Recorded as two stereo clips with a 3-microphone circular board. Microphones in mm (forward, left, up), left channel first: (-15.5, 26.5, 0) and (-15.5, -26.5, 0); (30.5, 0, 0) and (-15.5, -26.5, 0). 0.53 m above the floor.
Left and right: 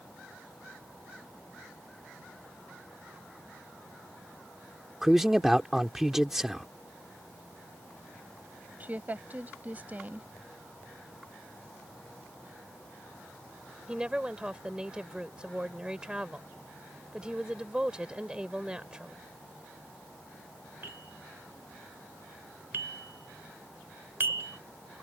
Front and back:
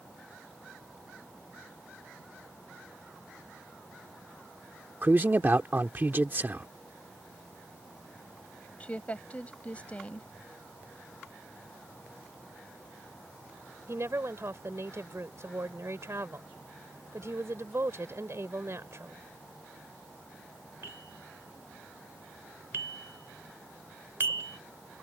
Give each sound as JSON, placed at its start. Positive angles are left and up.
{"t": 5.0, "sound": "a man speaking", "azimuth_deg": -170}
{"t": 8.8, "sound": "a woman speaking", "azimuth_deg": -35}
{"t": 13.9, "sound": "a woman speaking", "azimuth_deg": -160}
{"t": 20.8, "sound": "a bell", "azimuth_deg": -125}